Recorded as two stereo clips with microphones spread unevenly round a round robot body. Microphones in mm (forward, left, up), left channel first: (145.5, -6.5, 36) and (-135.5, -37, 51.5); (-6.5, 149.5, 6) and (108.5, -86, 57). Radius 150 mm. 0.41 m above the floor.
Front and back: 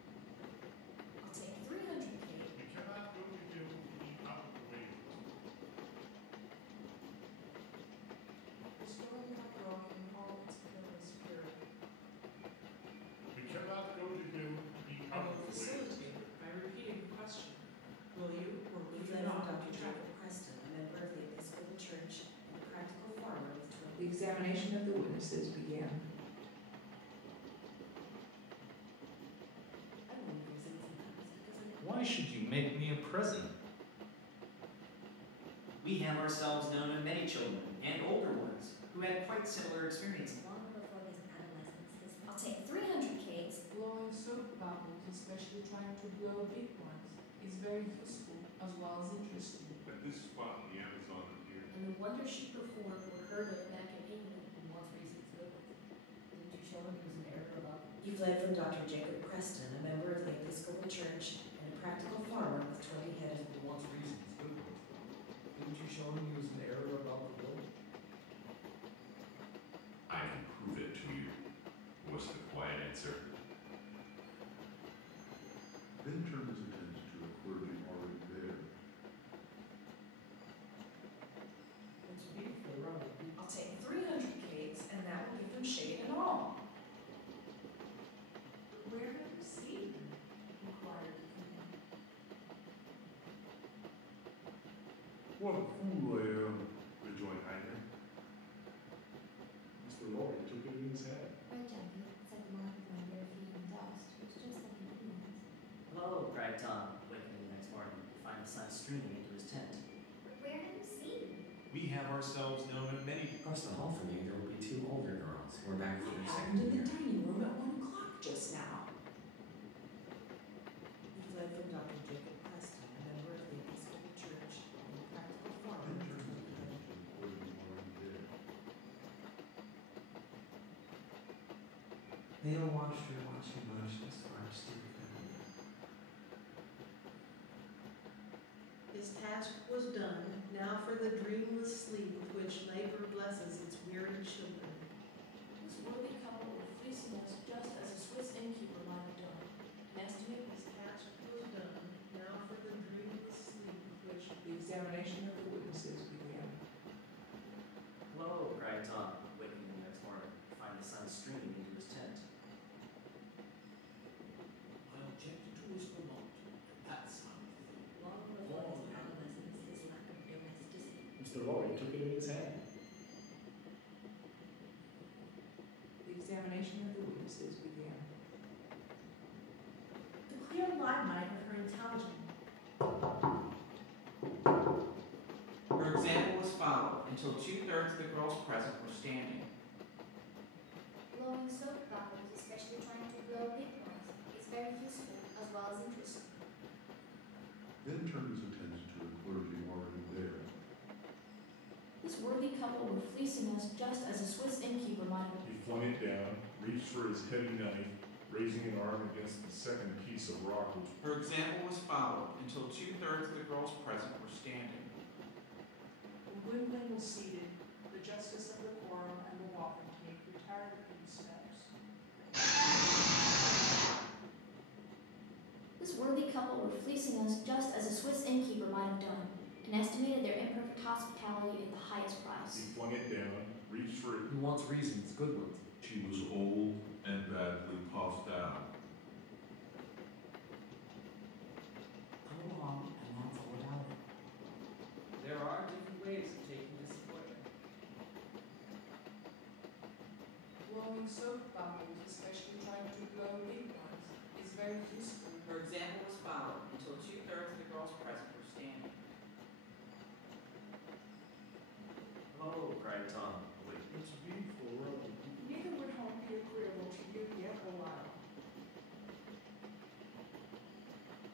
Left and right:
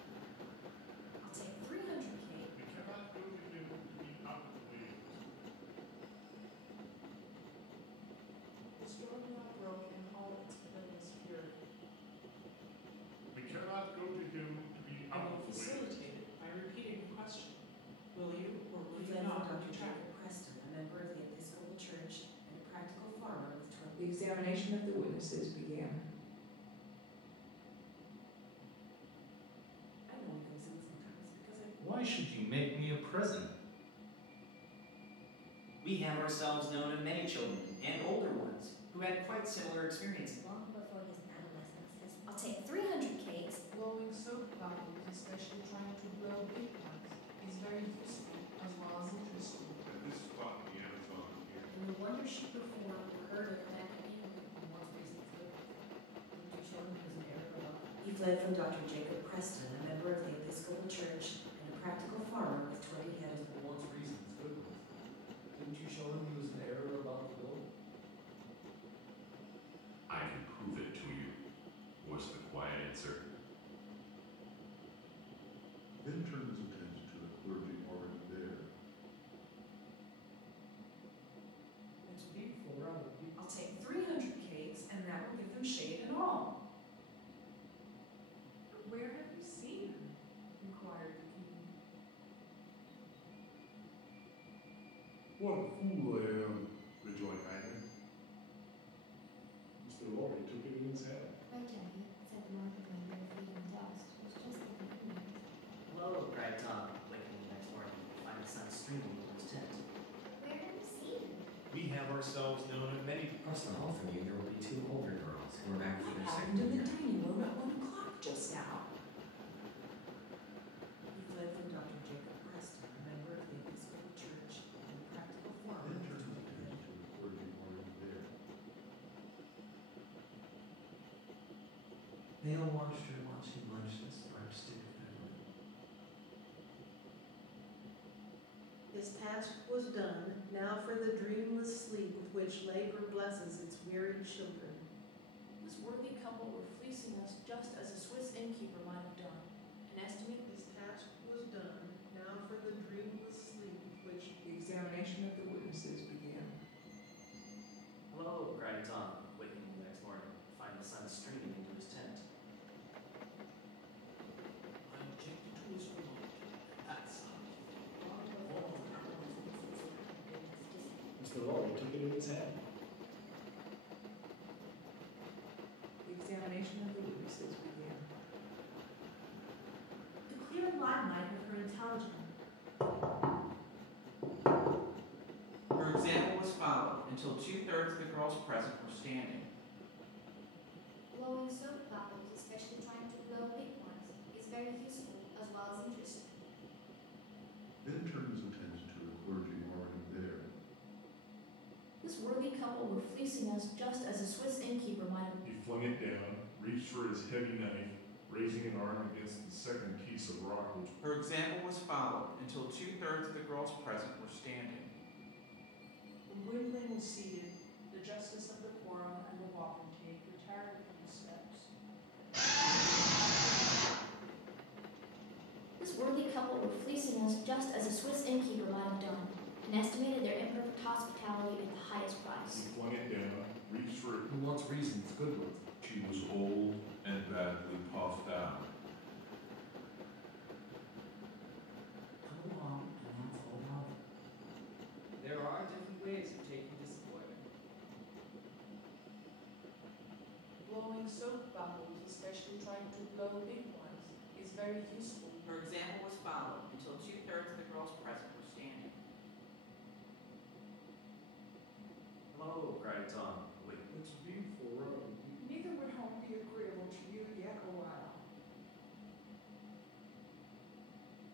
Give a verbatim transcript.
I'll take three hundred feet. We cannot move again moving out of the way. The storm now broke in all its pitiless fury. We cannot go to him being out of the way. Facilitate by repeating the question. Will you or will you not? Doctor Travis Preston, a member of the Episcopal Church and a practical farmer with twenty. The examination of the witnesses began. Why should you make me a present? We have ourselves known of many children and older ones who had quite similar experiences. Long before his adolescence, I'll take three hundred cakes. Blowing soap bubbles, especially trying to blow big ones, is very useful as well as interesting. At this spot in the Amazon is here. And the wonder she performed or heard of in academia and more basic food. The two children was an error about. He fled from Doctor Jacob Preston, a member of the Episcopal Church and a practical farmer with twenty head. For what's reasons good ones? Didn't you show him he was an error about the will? I can prove it to you, was the quiet answer. Then turned his attention to the clergy already there. It's beautiful, right? I'll take three hundred cakes, and that will give them shade and all. But where have you seen them? Inquired the king. What a fool I am, rejoined Heinrich. Mister Lorry took it in his head. Quite gently, said the monk with my bare feet in dust, which just like an image. Hello, cried Tom, waking the next morning to find the sun streaming into his tent. Where have you seen? We have ourselves known of many. Across the hall from you, there will be two older girls who are back for their second year. What happened in the dining room at one o'clock just now? He fled from Doctor Jacob Preston, a member of the Episcopal Church and a practical farmer. Then turned his attention to the clergy already there. They all watched her watching lunch this archdeacon. His task was done, now for the dreamless sleep with which labor blesses its weary children. This worthy couple were fleecing us just as a Swiss innkeeper might have done. An estimate his task was done, now for the dreamless sleep with which the examination of the witnesses began. Hello, cried Tom, waking the next morning to find the sun streaming into his tent. I objected to his remark. That's how. Mister Lorry took it in his head. The examination of the witnesses began. The clear limelight of her intelligence. Her example was followed until two-thirds of the girls present were standing. Blowing soap bubbles, especially trying to blow big ones, is very useful as well as interesting. Then turned his attention to the clergy already there. This worthy couple were fleecing us just as a Swiss innkeeper might have. He flung it down, reached for his heavy knife, raising an arm against the second piece of rock which... Her example was followed until two-thirds of the girls present were standing. When Gwynplaine was seated, the justice of the quorum and the wapentake retired a few steps. This worthy couple were fleecing us just as a Swiss innkeeper might have done, and estimated their imperfect hospitality at the highest price. He flung it down, reached for it. Who wants reasons? Good ones. She was old and badly puffed out. Go along and I'll fall out. There are different ways of taking disappointment. Blowing soap bubbles, especially trying to blow big ones, is very useful. Her example was followed until two-thirds of the girls present were standing. Hello, cried Tom. Wait. It's beautiful road. Neither would home be agreeable to you yet a while.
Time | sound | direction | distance
1.2 | a woman speaking | 50° right | 1.0 m
2.5 | a man speaking | 10° left | 1.6 m
8.8 | a woman speaking | 50° left | 1.3 m
13.3 | a man speaking | 50° right | 1.0 m
15.1 | a woman speaking | 155° left | 0.9 m
18.9 | a woman speaking | 25° right | 1.9 m
24.0 | a woman speaking | 140° right | 1.0 m
30.1 | a woman speaking | 50° right | 0.8 m
31.8 | a man speaking | 75° right | 0.8 m
35.8 | a man speaking | 70° left | 1.6 m
40.4 | a woman speaking | 110° left | 0.8 m
42.3 | a woman speaking | 50° left | 1.0 m
43.7 | a woman speaking | 175° right | 1.1 m
49.9 | a man speaking | 145° right | 0.8 m
51.7 | a woman speaking | 155° left | 1.1 m
54.6 | a man speaking | 125° left | 1.4 m
58.0 | a woman speaking | 45° right | 1.7 m
63.5 | a man speaking | 10° right | 1.7 m
70.1 | a man speaking | 45° right | 1.9 m
76.0 | a man speaking | 80° left | 0.9 m
82.0 | a man speaking | 55° left | 1.2 m
83.4 | a woman speaking | 70° right | 1.7 m
88.7 | a woman speaking | 65° right | 1.8 m
95.4 | a man speaking | 80° left | 0.8 m
99.8 | a man speaking | 120° right | 1.1 m
101.5 | a woman speaking | 85° right | 0.9 m
105.9 | a man speaking | 20° right | 1.2 m
110.3 | a woman speaking | 10° left | 1.8 m
111.7 | a man speaking | 15° left | 1.0 m
113.4 | a man speaking | 95° right | 1.1 m
116.0 | a woman speaking | 35° left | 1.4 m
121.2 | a woman speaking | 60° right | 0.9 m
125.8 | a man speaking | 35° left | 1.4 m
132.4 | a man speaking | 130° right | 1.8 m
138.9 | a woman speaking | 25° left | 0.9 m
145.6 | a woman speaking | 50° left | 1.1 m
150.5 | a woman speaking | 120° left | 1.3 m
154.4 | a woman speaking | 130° left | 0.8 m
158.1 | a man speaking | straight behind | 0.9 m
164.9 | a man speaking | 175° left | 1.0 m
168.0 | a woman speaking | 155° left | 0.9 m
171.2 | a man speaking | 105° left | 0.8 m
176.1 | a woman speaking | 20° right | 0.8 m
180.3 | a woman speaking | 40° right | 2.0 m
182.8 | knocking | 40° left | 0.7 m
185.8 | a woman speaking | 125° right | 0.8 m
191.1 | a woman speaking | 125° right | 1.0 m
197.8 | a man speaking | 105° right | 0.9 m
202.0 | a woman speaking | 20° right | 0.8 m
205.4 | a man speaking | 125° right | 1.7 m
211.0 | a woman speaking | 60° left | 0.9 m
216.3 | a woman speaking | 135° right | 0.9 m
222.3 | a scream | 125° right | 1.5 m
225.8 | a woman speaking | 70° left | 1.0 m
232.5 | a man speaking | 125° left | 1.0 m
234.3 | a man speaking | 55° right | 0.9 m
235.8 | a man speaking | 25° left | 1.9 m
242.2 | a woman speaking | 65° right | 0.9 m
245.2 | a man speaking | 90° right | 0.9 m
250.7 | a woman speaking | 30° left | 1.6 m
255.5 | a woman speaking | 120° left | 1.3 m
262.3 | a man speaking | 120° left | 1.0 m
263.9 | a man speaking | 150° right | 1.1 m
265.4 | a woman speaking | 175° right | 0.8 m